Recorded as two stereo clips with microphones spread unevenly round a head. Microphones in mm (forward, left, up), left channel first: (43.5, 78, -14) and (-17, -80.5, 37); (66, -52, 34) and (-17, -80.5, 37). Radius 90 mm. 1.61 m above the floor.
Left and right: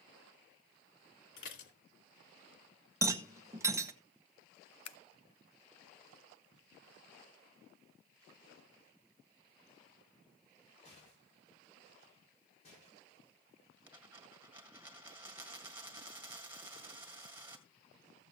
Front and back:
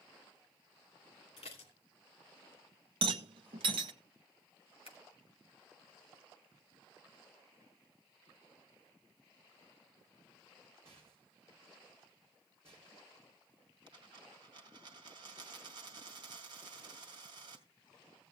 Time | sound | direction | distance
1.4 | dishes clattering | 40° left | 2.5 m
3.0 | a rattle | 170° right | 0.8 m
4.8 | scissors | 80° left | 0.6 m
10.8 | a rattle | 125° left | 5 m
13.9 | a dropped coin | 170° right | 2 m